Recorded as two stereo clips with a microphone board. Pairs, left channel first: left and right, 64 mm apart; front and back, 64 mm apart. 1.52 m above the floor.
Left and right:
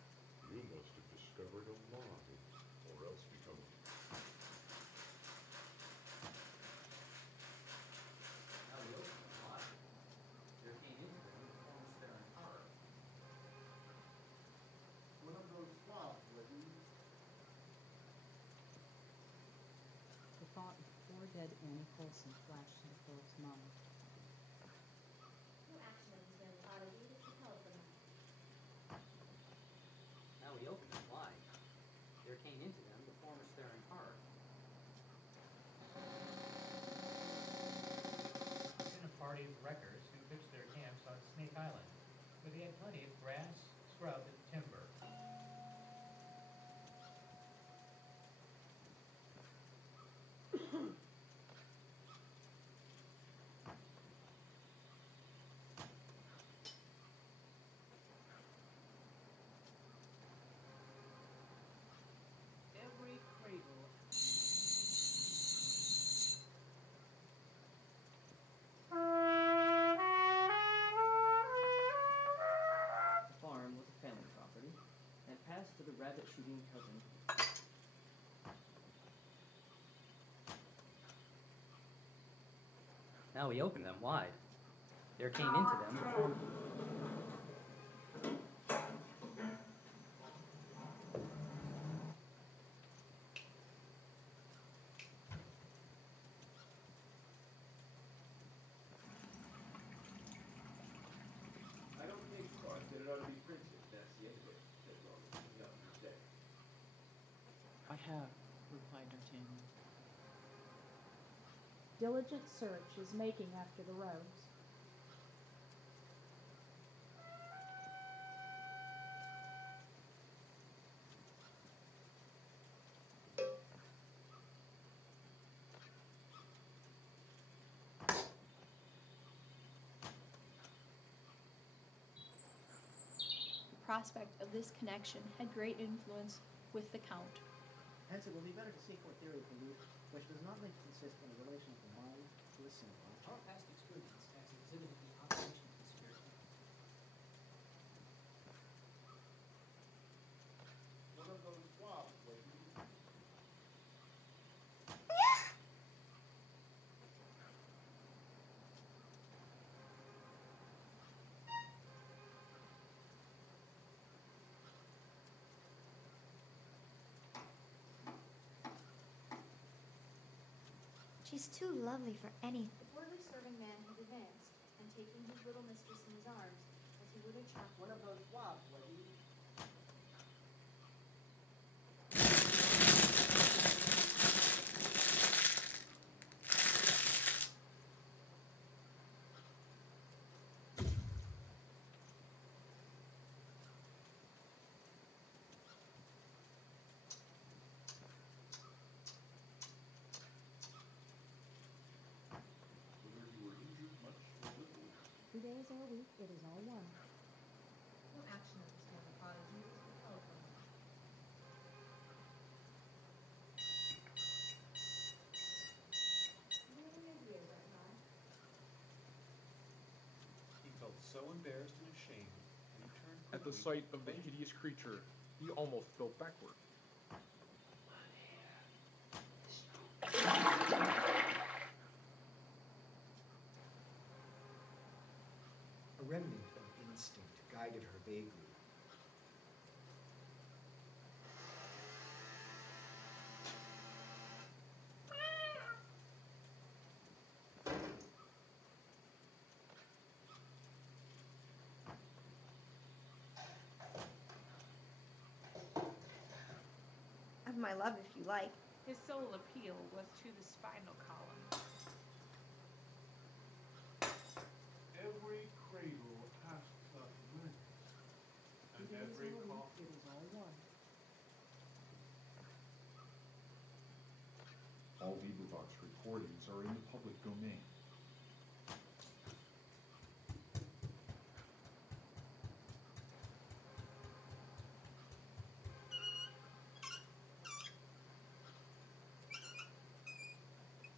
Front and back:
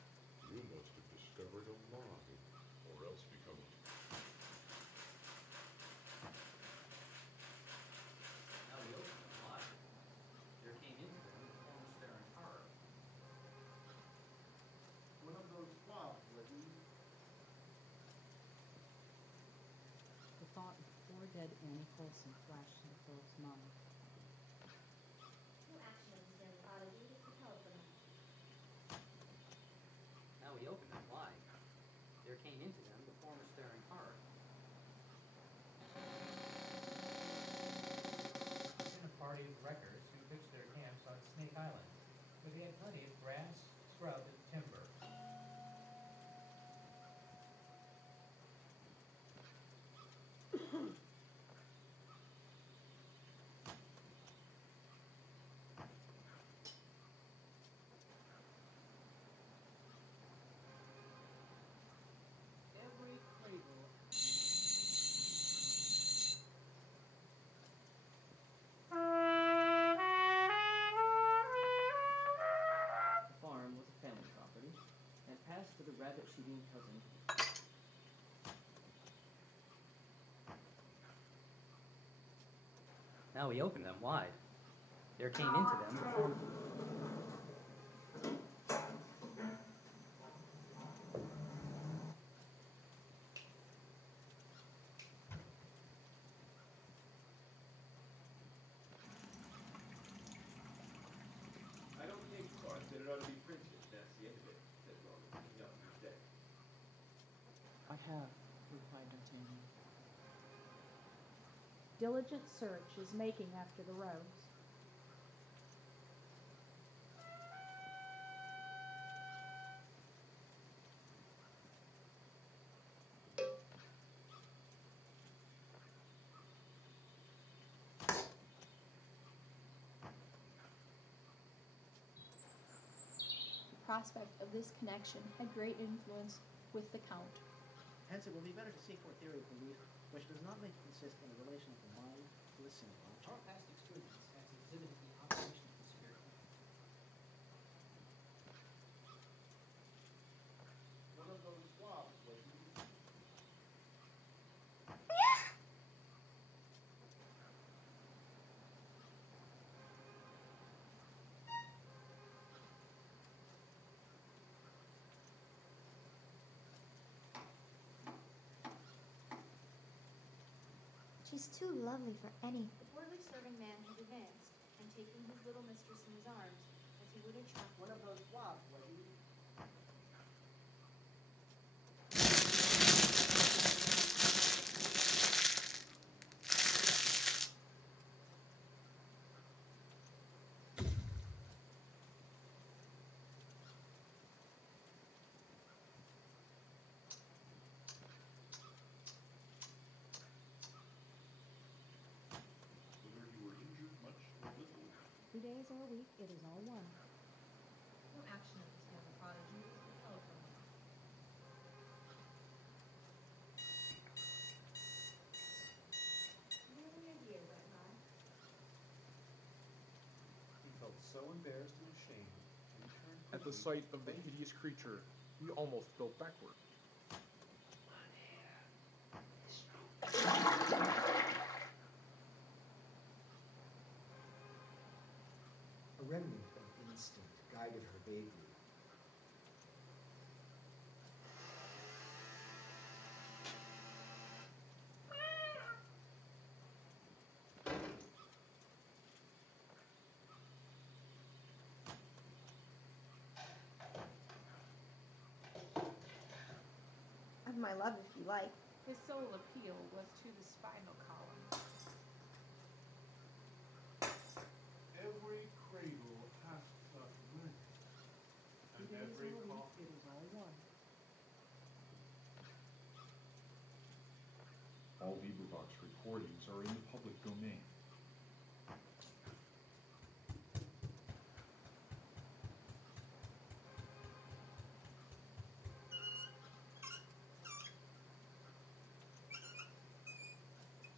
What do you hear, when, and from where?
0.4 s a man speaking: 155° right, 1.3 m; by 3.7 s 85° right, 2 m
3.8 s a rattle: 125° right, 5.5 m
8.7 s a man speaking: 95° right, 5.5 m
15.2 s a man speaking: 105° right, 6.5 m
20.4 s a woman speaking: 50° left, 0.7 m
25.7 s a woman speaking: 120° right, 3 m
30.4 s a man speaking: 120° left, 1.7 m
35.8 s a cupboard door: 95° right, 1.0 m
38.8 s a man speaking: 155° right, 3.5 m
45.0 s a bell: 85° right, 4.5 m
50.5 s a cough: 60° right, 1.5 m
56.6 s cutlery clinking: 175° left, 1.1 m
62.7 s a man speaking: 165° right, 1.3 m
64.1 s a bell: 105° right, 0.9 m
68.9 s a trumpet: 105° right, 0.8 m
73.3 s a man speaking: 135° left, 1.2 m
77.3 s crushing: 85° left, 1.3 m
83.3 s a man speaking: 140° right, 0.8 m
85.3 s a sliding door: 35° left, 0.7 m
91.1 s a finger snap: 170° right, 3 m
95.3 s a thud: 50° left, 5 m
99.0 s dripping: 100° left, 0.8 m
102.0 s a man speaking: 100° right, 7.5 m
107.9 s a woman speaking: 160° right, 0.7 m
112.0 s a woman speaking: 105° right, 0.6 m
117.2 s a trumpet: 120° right, 6 m
123.4 s a cowbell: 120° right, 0.6 m
128.1 s writing: 40° right, 2.0 m
132.2 s a bird: 20° right, 2.0 m
133.7 s a woman speaking: straight ahead, 0.9 m
138.1 s a man speaking: 100° right, 1.5 m
143.2 s a man speaking: 120° left, 3.5 m
145.3 s writing: 60° left, 4 m
151.1 s a man speaking: 145° right, 3.5 m
155.1 s a gasp: 55° left, 0.6 m
161.5 s a violin: 45° right, 1.1 m
167.3 s chopping: 110° left, 4 m
171.2 s a woman speaking: straight ahead, 0.9 m
172.8 s a woman speaking: 100° left, 5 m
177.8 s a man speaking: 135° right, 2 m
182.1 s crumpling: 80° left, 0.6 m
190.8 s a pop: 105° left, 5.5 m
197.1 s ticking: 120° left, 2 m
203.0 s a man speaking: 85° right, 3.5 m
205.3 s a woman speaking: 90° right, 0.6 m
208.1 s a woman speaking: 75° left, 3.5 m
213.6 s an alarm clock: 20° right, 2.5 m
216.7 s a woman speaking: 95° right, 8 m
220.6 s a man speaking: 10° left, 2 m
223.3 s a man speaking: 140° left, 0.7 m
227.9 s whispering: 130° right, 5.5 m
230.0 s a splash: 20° right, 1.0 m
236.0 s a man speaking: 10° right, 1.8 m
241.1 s a blender: 140° right, 5 m
243.4 s tearing paper: 90° left, 2 m
245.1 s a cat meowing: 30° left, 1.5 m
247.7 s a door slam: 70° right, 2.5 m
253.4 s a rattle: 95° right, 5.5 m
257.5 s a woman speaking: 5° left, 0.8 m
258.9 s a woman speaking: 175° right, 1.1 m
261.5 s breaking glass: 170° right, 3 m
264.9 s a man speaking: 145° right, 4 m
268.8 s a woman speaking: 125° right, 1.4 m
275.0 s a man speaking: 65° right, 2.5 m
279.0 s tape being pulled: 120° left, 3.5 m
285.9 s a squeak: 170° right, 0.5 m